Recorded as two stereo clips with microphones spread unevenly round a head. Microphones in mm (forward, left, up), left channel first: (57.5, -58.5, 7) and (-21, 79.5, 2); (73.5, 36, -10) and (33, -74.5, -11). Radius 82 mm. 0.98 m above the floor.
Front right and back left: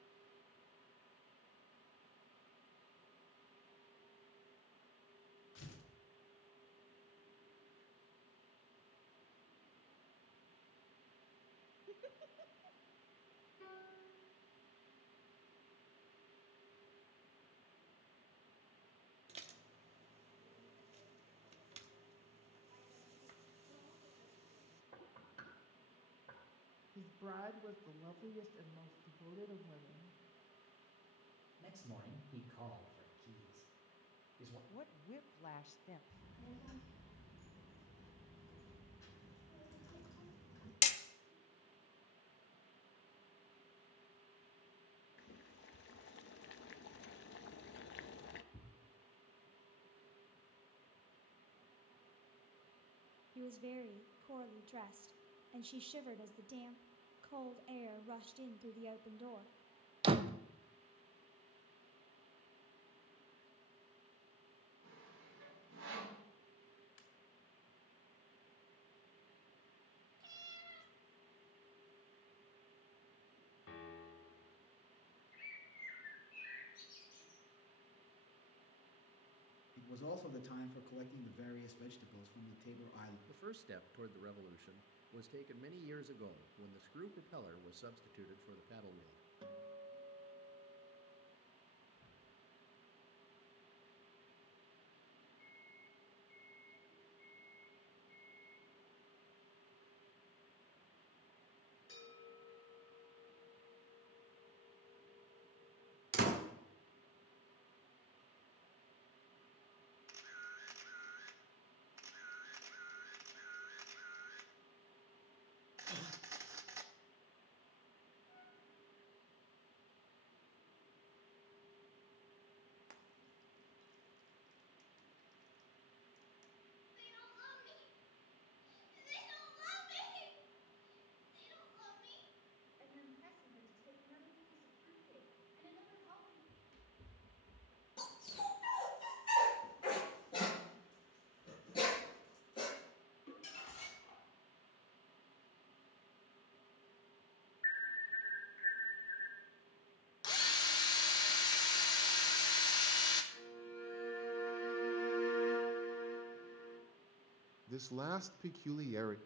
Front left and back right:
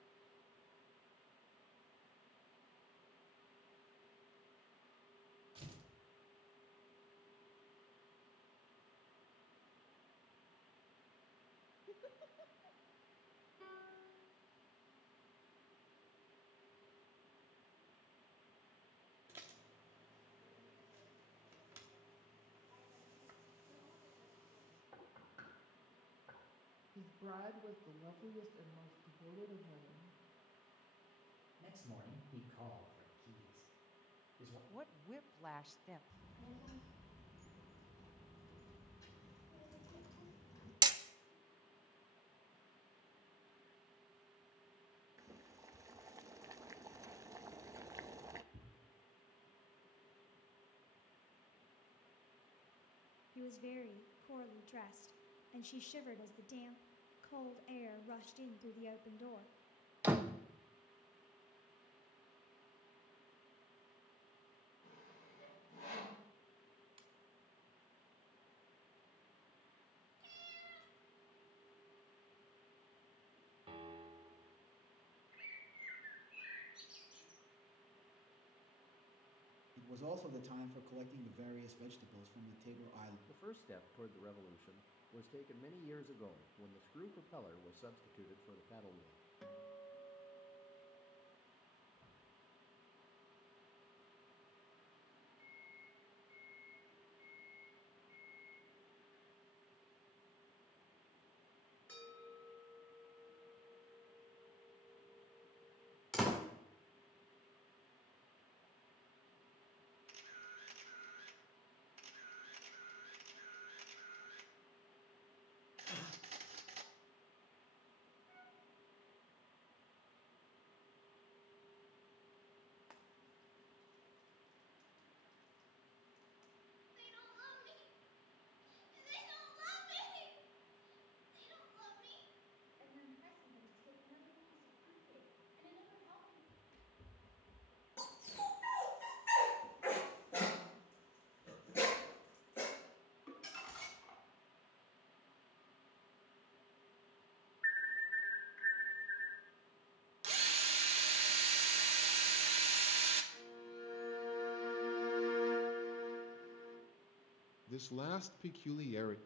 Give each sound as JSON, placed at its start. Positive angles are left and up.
{"t": 5.5, "sound": "tearing paper", "azimuth_deg": -65, "distance_m": 1.7}
{"t": 11.9, "sound": "a giggle", "azimuth_deg": 120, "distance_m": 0.5}
{"t": 13.6, "sound": "a piano", "azimuth_deg": -20, "distance_m": 7.0}
{"t": 19.3, "sound": "dishes clattering", "azimuth_deg": 175, "distance_m": 0.9}
{"t": 24.9, "sound": "knocking", "azimuth_deg": 175, "distance_m": 3.5}
{"t": 26.9, "sound": "a woman speaking", "azimuth_deg": -170, "distance_m": 1.1}
{"t": 31.6, "sound": "a man speaking", "azimuth_deg": -175, "distance_m": 2.5}
{"t": 34.7, "sound": "a woman speaking", "azimuth_deg": -20, "distance_m": 0.5}
{"t": 36.1, "sound": "a child speaking", "azimuth_deg": 10, "distance_m": 5.5}
{"t": 40.8, "sound": "hammering", "azimuth_deg": -75, "distance_m": 0.7}
{"t": 45.2, "sound": "boiling", "azimuth_deg": -45, "distance_m": 0.6}
{"t": 48.5, "sound": "a thud", "azimuth_deg": -125, "distance_m": 2.0}
{"t": 53.4, "sound": "a woman speaking", "azimuth_deg": 65, "distance_m": 0.7}
{"t": 60.0, "sound": "a door slam", "azimuth_deg": 175, "distance_m": 0.5}
{"t": 64.8, "sound": "sawing", "azimuth_deg": 125, "distance_m": 3.0}
{"t": 67.0, "sound": "a ringtone", "azimuth_deg": -70, "distance_m": 2.5}
{"t": 70.2, "sound": "a cat meowing", "azimuth_deg": -175, "distance_m": 1.5}
{"t": 73.7, "sound": "a piano", "azimuth_deg": -70, "distance_m": 1.3}
{"t": 75.3, "sound": "a bird", "azimuth_deg": -30, "distance_m": 5.0}
{"t": 79.8, "sound": "a man speaking", "azimuth_deg": -85, "distance_m": 1.4}
{"t": 83.3, "sound": "a man speaking", "azimuth_deg": 150, "distance_m": 0.6}
{"t": 89.4, "sound": "a guitar", "azimuth_deg": 155, "distance_m": 0.8}
{"t": 91.9, "sound": "a whoosh", "azimuth_deg": -40, "distance_m": 3.0}
{"t": 95.4, "sound": "a microwave", "azimuth_deg": -40, "distance_m": 6.0}
{"t": 101.9, "sound": "a bell", "azimuth_deg": -5, "distance_m": 9.5}
{"t": 106.1, "sound": "a door slam", "azimuth_deg": 160, "distance_m": 2.0}
{"t": 110.1, "sound": "a camera shutter", "azimuth_deg": -165, "distance_m": 0.7}
{"t": 115.8, "sound": "a gasp", "azimuth_deg": 110, "distance_m": 0.7}
{"t": 118.3, "sound": "a flute", "azimuth_deg": -25, "distance_m": 5.0}
{"t": 122.9, "sound": "frying", "azimuth_deg": 165, "distance_m": 1.2}
{"t": 127.0, "sound": "crying", "azimuth_deg": -30, "distance_m": 9.0}
{"t": 132.8, "sound": "a woman speaking", "azimuth_deg": -165, "distance_m": 4.0}
{"t": 136.5, "sound": "running footsteps", "azimuth_deg": 100, "distance_m": 3.5}
{"t": 138.0, "sound": "a dog barking", "azimuth_deg": 0, "distance_m": 5.0}
{"t": 143.3, "sound": "crumpling", "azimuth_deg": -15, "distance_m": 7.0}
{"t": 147.6, "sound": "an alarm", "azimuth_deg": 0, "distance_m": 3.5}
{"t": 150.2, "sound": "a drill", "azimuth_deg": -120, "distance_m": 1.2}
{"t": 153.3, "sound": "a violin", "azimuth_deg": 15, "distance_m": 6.0}
{"t": 157.7, "sound": "a man speaking", "azimuth_deg": 55, "distance_m": 0.5}